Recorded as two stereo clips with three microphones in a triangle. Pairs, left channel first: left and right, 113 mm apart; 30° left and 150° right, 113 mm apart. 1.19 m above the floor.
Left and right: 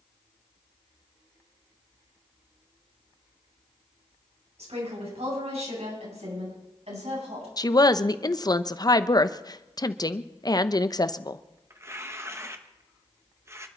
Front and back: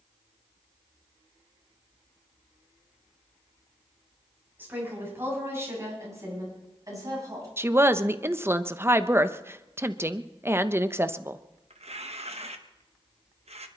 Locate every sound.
4.6 s a woman speaking: 80° right, 7.5 m; by 7.5 s 95° right, 9 m
7.6 s a woman speaking: 145° left, 0.8 m
11.7 s tearing paper: 155° right, 1.3 m